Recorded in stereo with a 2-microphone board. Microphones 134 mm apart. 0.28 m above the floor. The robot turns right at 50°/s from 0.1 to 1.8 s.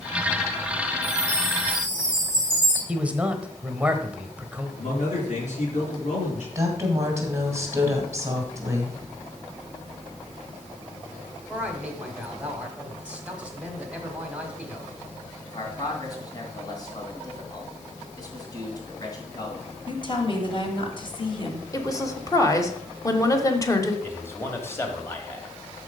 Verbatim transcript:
He was not remarkably precocious. Among other things, he built a road. Doctor Martineau stood up softly. Before I make my vow, thou art one of the stoutest men that ever mine eyes beheld. Our progress was nevertheless slow and difficult. This was due to the wretched goat. You tell me that I am not to see him. It was a surprise when one of them turned to... It was one of several I had.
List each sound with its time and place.
1.0 s a chime: 175° left, 5 m; by 2.8 s 145° right, 5 m
2.9 s a man speaking: 10° right (ahead or behind), 0.9 m
4.8 s a man speaking: 65° left (ahead or behind), 4.5 m
6.5 s a woman speaking: 20° right (ahead or behind), 2.5 m
11.5 s a man speaking: 10° right (ahead or behind), 1.9 m
15.4 s a man speaking: 30° left (ahead or behind), 2.5 m
19.9 s a woman speaking: 40° left (ahead or behind), 1.7 m
21.7 s a woman speaking: 25° left (ahead or behind), 1.1 m
24.0 s a man speaking: 20° left (ahead or behind), 1.5 m